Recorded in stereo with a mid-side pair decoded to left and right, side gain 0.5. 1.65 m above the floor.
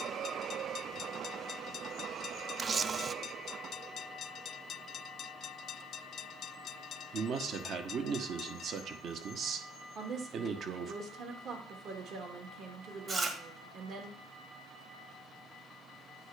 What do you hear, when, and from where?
2.6 s a camera shutter: 35° right, 0.5 m
7.1 s a man speaking: 55° right, 1.3 m
9.9 s a woman speaking: 55° right, 2 m
13.1 s chewing: 35° right, 1.8 m